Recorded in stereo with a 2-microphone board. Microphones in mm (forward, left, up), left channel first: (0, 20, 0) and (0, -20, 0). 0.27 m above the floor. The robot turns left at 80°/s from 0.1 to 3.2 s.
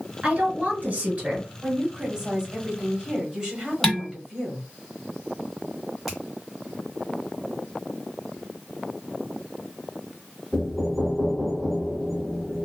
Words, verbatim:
I don't want a suitor. When you criticize everything here, you should have a point of view.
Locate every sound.
0.2 s a woman speaking: 50° right, 1.9 m; by 1.5 s 155° right, 1.9 m
1.6 s a woman speaking: centre (ahead or behind), 1.5 m; by 4.7 s 20° right (ahead or behind), 1.5 m
3.8 s dishes clattering: 10° left (ahead or behind), 1.4 m
6.1 s a finger snap: 10° right (ahead or behind), 1.9 m
10.5 s knocking: 10° right (ahead or behind), 1.3 m